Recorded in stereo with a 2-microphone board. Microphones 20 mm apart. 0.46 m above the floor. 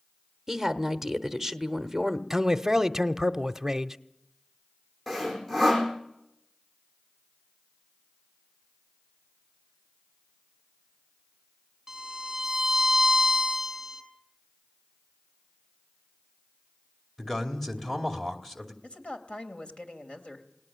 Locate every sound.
0.5 s a woman speaking: 20° right (ahead or behind), 1.2 m
2.3 s a man speaking: 20° right (ahead or behind), 0.8 m
5.1 s sawing: 5° left (ahead or behind), 6.5 m
11.9 s a violin: 25° right (ahead or behind), 5 m
17.2 s a man speaking: 10° left (ahead or behind), 2.5 m
18.8 s a woman speaking: 65° left (ahead or behind), 2.5 m